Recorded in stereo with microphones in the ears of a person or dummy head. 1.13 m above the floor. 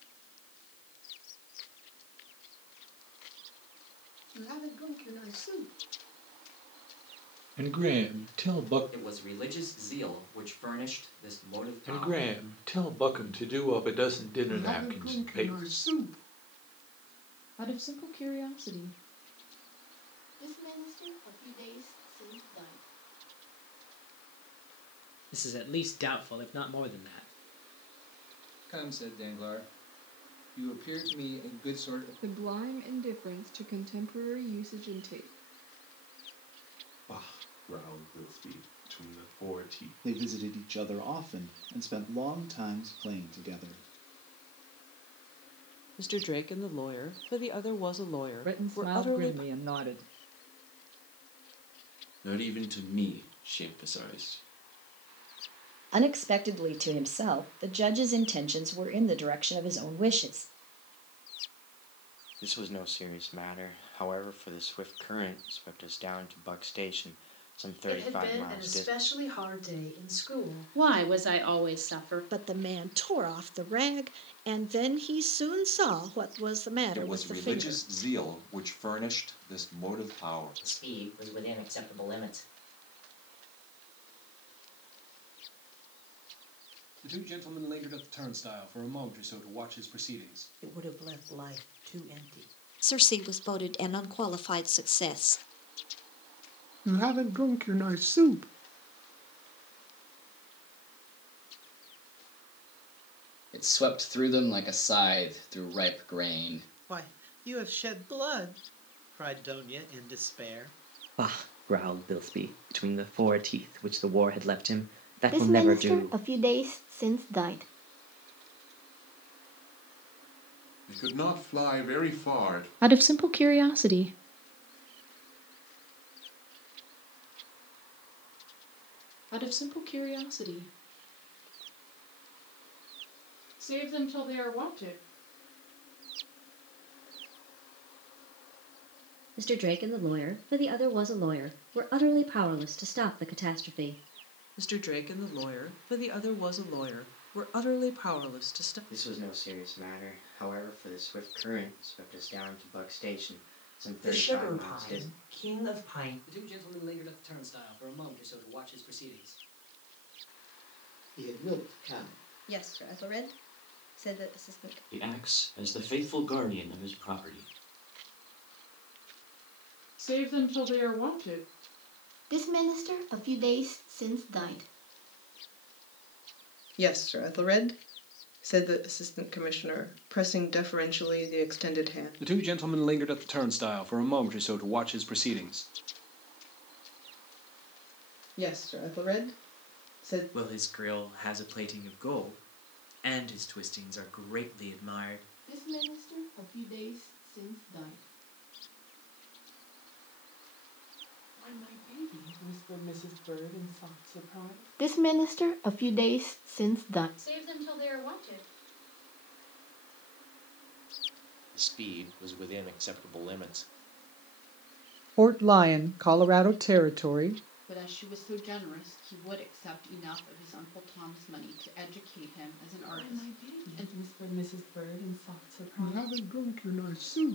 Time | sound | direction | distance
4.3 | a man speaking | 85° left | 3 m
7.6 | a man speaking | 50° right (ahead or behind) | 1.0 m
8.9 | a man speaking | 80° left | 3.5 m
11.9 | a man speaking | 5° left (ahead or behind) | 1.5 m
14.5 | a man speaking | 85° left | 5 m
17.6 | a woman speaking | 10° left (ahead or behind) | 1.4 m
20.4 | a woman speaking | 85° left | 5.5 m
25.3 | a man speaking | 80° left | 0.9 m
28.7 | a man speaking | 25° left (ahead or behind) | 2 m
32.2 | a woman speaking | 65° right (ahead or behind) | 0.9 m
37.1 | a man speaking | 30° left (ahead or behind) | 3 m
40.0 | a man speaking | 25° right (ahead or behind) | 1.2 m
46.0 | a woman speaking | 25° left (ahead or behind) | 0.6 m
48.4 | a man speaking | 65° right (ahead or behind) | 0.7 m
52.2 | a man speaking | 55° left (ahead or behind) | 1.8 m
55.9 | a woman speaking | 35° right (ahead or behind) | 0.8 m
62.4 | a man speaking | 30° left (ahead or behind) | 0.9 m
67.9 | a woman speaking | 80° left | 5 m
70.8 | a woman speaking | 80° right | 1.5 m
72.3 | a woman speaking | 35° right (ahead or behind) | 0.6 m
77.0 | a man speaking | 20° left (ahead or behind) | 1.9 m
80.6 | a man speaking | 85° left | 5.5 m
87.0 | a man speaking | 10° right (ahead or behind) | 2 m
90.6 | a man speaking | 15° right (ahead or behind) | 1.5 m
92.8 | a woman speaking | 25° left (ahead or behind) | 0.6 m
96.8 | a man speaking | 15° right (ahead or behind) | 0.6 m
103.5 | a man speaking | 15° left (ahead or behind) | 1.7 m
106.9 | a man speaking | 15° right (ahead or behind) | 1.1 m
111.2 | a man speaking | 50° right (ahead or behind) | 0.8 m
115.3 | a woman speaking | 10° right (ahead or behind) | 0.7 m
120.9 | a man speaking | 65° left (ahead or behind) | 1.9 m
122.8 | a woman speaking | 15° right (ahead or behind) | 0.5 m
129.3 | a woman speaking | 30° left (ahead or behind) | 3 m
133.6 | a woman speaking | 75° left (ahead or behind) | 3 m
139.4 | a woman speaking | 50° right (ahead or behind) | 0.7 m
144.6 | a woman speaking | 80° left | 1.3 m
148.9 | a man speaking | 60° left (ahead or behind) | 2 m
154.0 | a woman speaking | 75° left (ahead or behind) | 5 m
156.3 | a man speaking | 75° left (ahead or behind) | 3.5 m
161.2 | a man speaking | 45° left (ahead or behind) | 4 m
162.5 | a woman speaking | 65° left (ahead or behind) | 1.5 m
164.9 | a man speaking | 30° left (ahead or behind) | 2.5 m
170.0 | a woman speaking | 85° left | 1.9 m
172.3 | a woman speaking | 80° right | 1.7 m
176.8 | a woman speaking | 65° left (ahead or behind) | 1.6 m
182.2 | a man speaking | 5° right (ahead or behind) | 1.0 m
188.4 | a woman speaking | 15° left (ahead or behind) | 2.0 m
190.3 | a man speaking | 70° left (ahead or behind) | 2.0 m
195.5 | a woman speaking | 80° left | 4.5 m
201.4 | a woman speaking | 50° left (ahead or behind) | 3.5 m
204.8 | a woman speaking | 10° left (ahead or behind) | 0.8 m
207.2 | a woman speaking | 85° left | 5.5 m
211.5 | a man speaking | 35° right (ahead or behind) | 1.4 m
215.2 | a woman speaking | 20° right (ahead or behind) | 0.5 m
217.7 | a woman speaking | 45° left (ahead or behind) | 3.5 m
222.9 | a woman speaking | 75° left (ahead or behind) | 4 m
225.8 | a man speaking | 50° left (ahead or behind) | 0.8 m